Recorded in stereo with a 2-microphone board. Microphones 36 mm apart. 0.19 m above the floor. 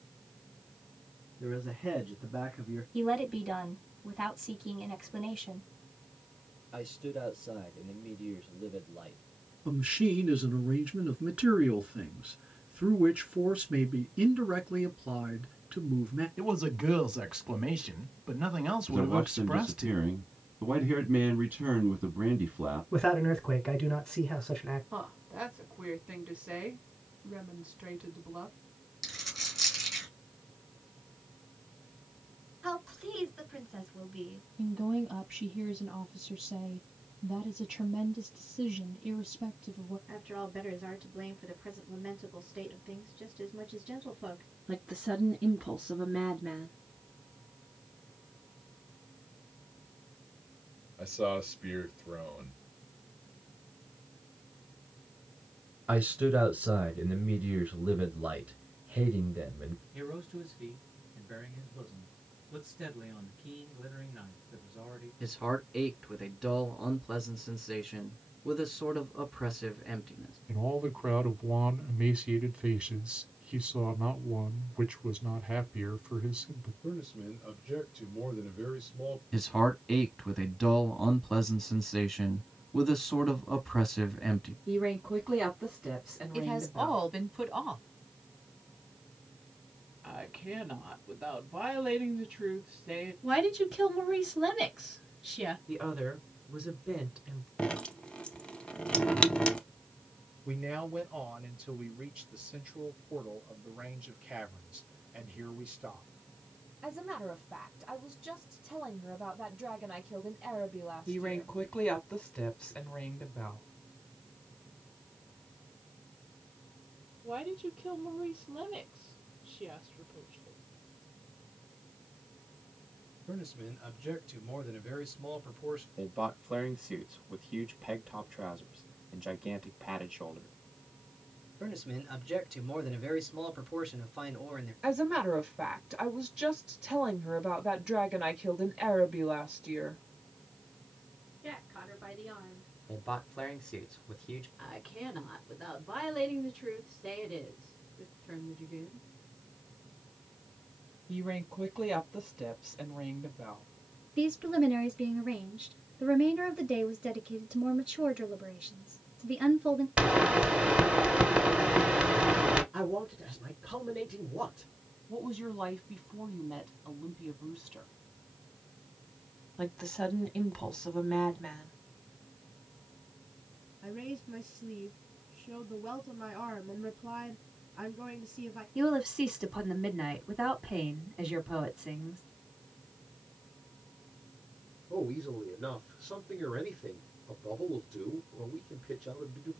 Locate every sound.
1.4 s a man speaking: 25° right (ahead or behind), 2.5 m; by 2.8 s 35° right (ahead or behind), 2 m
2.9 s a woman speaking: 10° right (ahead or behind), 3.5 m
6.7 s a man speaking: 10° right (ahead or behind), 3.5 m
9.7 s a man speaking: 25° right (ahead or behind), 3 m
16.4 s a man speaking: 20° right (ahead or behind), 1.0 m
18.9 s a man speaking: 40° right (ahead or behind), 1.7 m
22.9 s a man speaking: 15° left (ahead or behind), 1.5 m
24.9 s a woman speaking: 30° right (ahead or behind), 1.5 m
29.0 s a dropped coin: centre (ahead or behind), 2.5 m
32.6 s a woman speaking: 5° right (ahead or behind), 3 m
34.6 s a woman speaking: 15° right (ahead or behind), 4 m
40.1 s a woman speaking: 25° right (ahead or behind), 3 m
44.7 s a woman speaking: 30° right (ahead or behind), 3 m
51.0 s a man speaking: 15° right (ahead or behind), 3 m
55.9 s a man speaking: 35° right (ahead or behind), 1.3 m
59.9 s a man speaking: 5° right (ahead or behind), 3 m
65.2 s a man speaking: centre (ahead or behind), 2.5 m
70.5 s a man speaking: 30° right (ahead or behind), 1.2 m
76.8 s a man speaking: 15° right (ahead or behind), 3 m
79.3 s a man speaking: 5° left (ahead or behind), 1.1 m
84.7 s a woman speaking: 5° right (ahead or behind), 1.8 m
86.3 s a woman speaking: 15° right (ahead or behind), 1.3 m
90.0 s a woman speaking: 25° right (ahead or behind), 3 m
93.2 s a woman speaking: 5° right (ahead or behind), 3 m
95.7 s a woman speaking: 20° right (ahead or behind), 2.5 m
97.6 s dripping: 25° left (ahead or behind), 0.8 m
100.5 s a man speaking: 25° right (ahead or behind), 3.5 m
106.8 s a woman speaking: 20° right (ahead or behind), 4 m
111.1 s a woman speaking: 20° left (ahead or behind), 1.2 m
117.2 s a woman speaking: 25° right (ahead or behind), 4.5 m
123.3 s a man speaking: 10° right (ahead or behind), 3 m
126.0 s a man speaking: 15° right (ahead or behind), 4 m
131.6 s a man speaking: 5° right (ahead or behind), 1.9 m
134.8 s a woman speaking: 15° right (ahead or behind), 3.5 m
141.4 s a woman speaking: 5° right (ahead or behind), 2.5 m
142.9 s a man speaking: 20° left (ahead or behind), 1.0 m
144.6 s a woman speaking: 10° right (ahead or behind), 2.5 m
151.1 s a woman speaking: 10° right (ahead or behind), 3.5 m
154.2 s a woman speaking: 20° right (ahead or behind), 3.5 m
160.0 s a pop: 25° right (ahead or behind), 1.7 m
162.7 s a man speaking: 15° right (ahead or behind), 2.5 m
165.1 s a woman speaking: 10° right (ahead or behind), 4.5 m
169.6 s a woman speaking: 20° left (ahead or behind), 1.1 m
173.8 s a woman speaking: 10° right (ahead or behind), 5 m
178.8 s a woman speaking: 20° right (ahead or behind), 1.7 m
184.9 s a man speaking: 10° right (ahead or behind), 2.5 m